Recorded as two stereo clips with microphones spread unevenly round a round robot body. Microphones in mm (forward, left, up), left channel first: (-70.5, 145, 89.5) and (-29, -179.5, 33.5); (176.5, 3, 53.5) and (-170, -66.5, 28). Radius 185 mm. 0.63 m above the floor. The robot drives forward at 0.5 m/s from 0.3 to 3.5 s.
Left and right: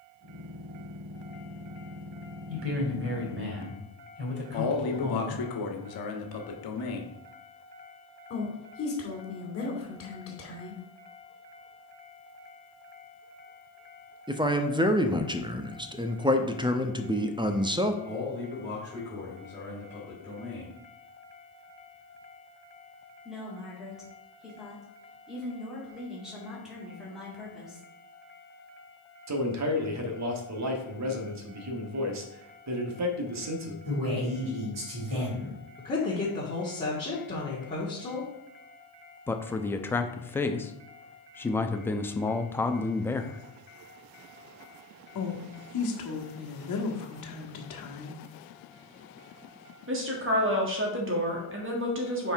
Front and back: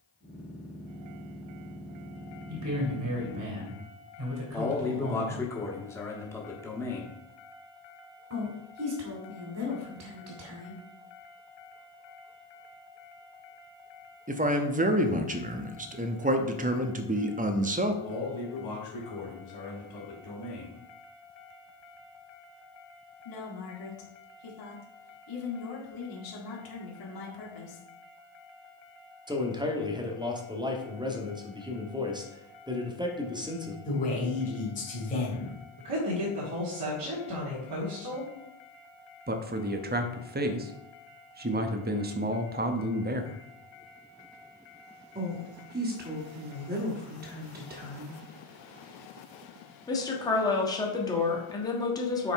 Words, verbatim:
Being a married man, and with a couple. All LibriVox recordings are in the public domain. Oh, he's told me a little from time to time. If I am very much in earnest and quite determined to be unselfish. All LibriVox recordings are in the public domain. No, Margaret, he thought. Even your pleading shall not turn me from my purpose. So entirely had it lost the life and resonance of the human voice that it affected the senses. The way he leads to them. Could they get the whole subject on a postal? But for the attractive face, she might have been a small toddling bear. Oh, he's told me a little from time to time. Mister Carlyle shut the door and then looked at his wife.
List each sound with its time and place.
2.5 s a man speaking: 130° right, 2.5 m; by 5.4 s 135° right, 2.5 m
4.5 s a man speaking: 95° left, 1.2 m
8.3 s a woman speaking: 150° left, 2.5 m
14.3 s a man speaking: 130° right, 0.7 m
18.0 s a man speaking: 15° left, 3 m
23.2 s a woman speaking: straight ahead, 2 m
29.3 s a man speaking: 95° right, 1.1 m
33.9 s a man speaking: 60° right, 2.5 m
35.8 s a woman speaking: 170° left, 1.7 m
39.3 s a man speaking: 165° right, 0.6 m
45.1 s a woman speaking: 130° left, 1.4 m
49.9 s a woman speaking: 70° right, 1.5 m